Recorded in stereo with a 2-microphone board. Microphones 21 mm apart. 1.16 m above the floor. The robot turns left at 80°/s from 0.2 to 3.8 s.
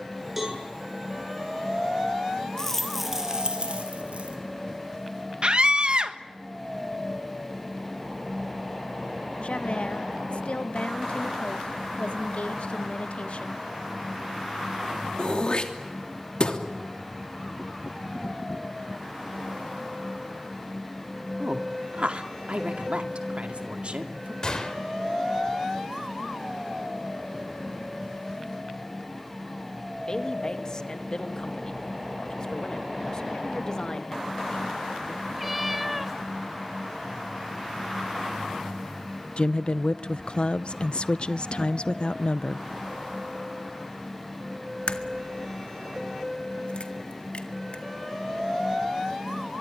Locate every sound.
0.4 s a cowbell: 10° right (ahead or behind), 7 m; by 0.6 s 30° right (ahead or behind), 7 m
2.6 s a rattle: 25° left, 5 m; by 4.4 s 70° right, 5 m
5.4 s a scream: 55° right (ahead or behind), 1.5 m
9.4 s a woman speaking: 70° left (ahead or behind), 1.3 m
15.2 s throat clearing: 50° left (ahead or behind), 3 m
21.4 s a woman speaking: 70° right (ahead or behind), 2.5 m
24.4 s a gunshot: 35° left (ahead or behind), 4 m
30.1 s a woman speaking: 35° left (ahead or behind), 2.0 m
35.4 s a cat meowing: 5° right (ahead or behind), 1.9 m
39.4 s a woman speaking: 50° left (ahead or behind), 0.6 m
44.9 s a crack: 65° left (ahead or behind), 1.8 m